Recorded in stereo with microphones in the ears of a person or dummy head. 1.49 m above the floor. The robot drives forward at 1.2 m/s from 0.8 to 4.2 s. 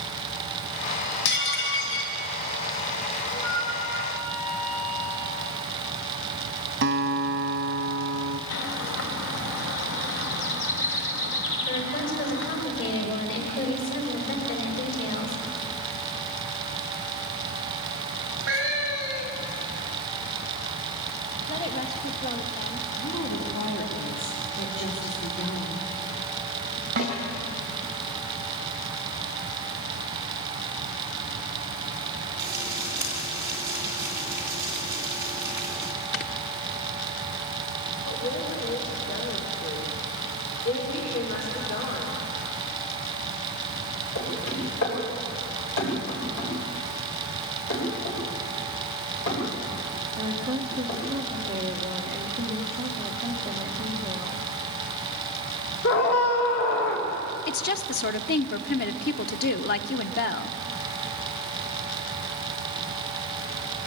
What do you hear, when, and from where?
1.2 s dishes clattering: 65° left (ahead or behind), 1.4 m; by 2.1 s 60° left (ahead or behind), 1.4 m
3.3 s a flute: 50° left (ahead or behind), 8.5 m; by 5.3 s 45° left (ahead or behind), 9 m
6.8 s a guitar: 60° right (ahead or behind), 1.0 m
8.5 s a bird: 70° left (ahead or behind), 1.0 m
11.7 s a woman speaking: 70° left (ahead or behind), 5.5 m
18.4 s a cat meowing: 65° right (ahead or behind), 2.5 m
21.5 s a woman speaking: 35° left (ahead or behind), 1.8 m
23.0 s a woman speaking: 75° left (ahead or behind), 3.5 m
27.0 s a snare drum: 45° right (ahead or behind), 4 m
32.4 s frying: 10° right (ahead or behind), 2.5 m
36.1 s snoring: 55° left (ahead or behind), 1.1 m
38.0 s a woman speaking: 85° left, 5.5 m
44.1 s knocking: 85° left, 6.5 m
50.2 s a woman speaking: 20° right (ahead or behind), 1.6 m
55.8 s a scream: 85° left, 5 m
57.5 s a woman speaking: 60° left (ahead or behind), 0.9 m